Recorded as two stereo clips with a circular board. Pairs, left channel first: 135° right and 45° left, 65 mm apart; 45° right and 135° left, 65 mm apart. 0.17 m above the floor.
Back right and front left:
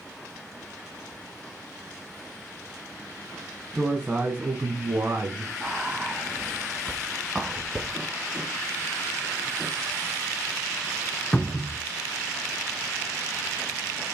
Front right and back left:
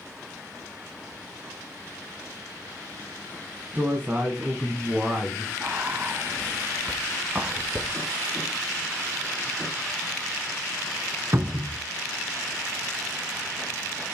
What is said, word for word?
Door's eyes open wide.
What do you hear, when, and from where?
3.8 s a man speaking: 130° left, 1.2 m; by 5.5 s 35° left, 1.7 m
5.6 s whispering: 120° left, 1.4 m
11.3 s a cupboard door: 160° left, 0.6 m